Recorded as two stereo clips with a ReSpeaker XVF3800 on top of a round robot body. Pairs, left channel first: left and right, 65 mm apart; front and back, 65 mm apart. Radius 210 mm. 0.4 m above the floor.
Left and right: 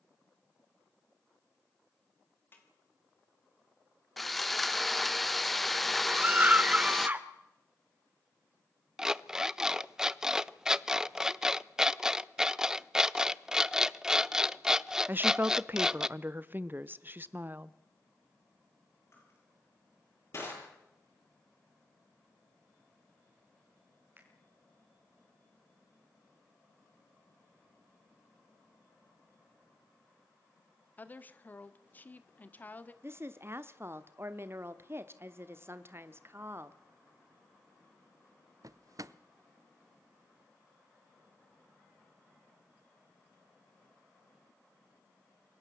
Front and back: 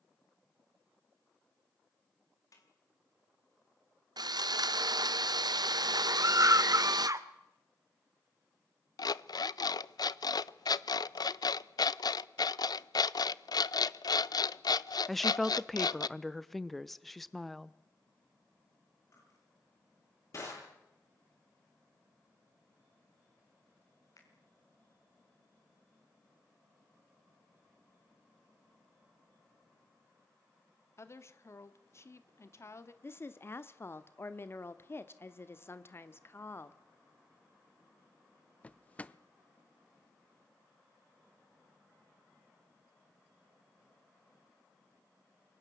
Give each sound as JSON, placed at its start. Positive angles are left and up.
{"t": 2.5, "sound": "a snare drum", "azimuth_deg": 35, "distance_m": 4.5}
{"t": 4.2, "sound": "sawing", "azimuth_deg": 175, "distance_m": 0.9}
{"t": 6.1, "sound": "a scream", "azimuth_deg": -155, "distance_m": 1.8}
{"t": 9.0, "sound": "an alarm clock", "azimuth_deg": -10, "distance_m": 0.7}
{"t": 15.1, "sound": "a woman speaking", "azimuth_deg": -85, "distance_m": 1.1}
{"t": 19.1, "sound": "crushing", "azimuth_deg": 45, "distance_m": 9.5}
{"t": 24.2, "sound": "a finger snap", "azimuth_deg": -35, "distance_m": 5.0}
{"t": 31.0, "sound": "a woman speaking", "azimuth_deg": 35, "distance_m": 1.7}
{"t": 33.0, "sound": "a woman speaking", "azimuth_deg": -45, "distance_m": 1.3}
{"t": 38.6, "sound": "a drawer", "azimuth_deg": -70, "distance_m": 0.8}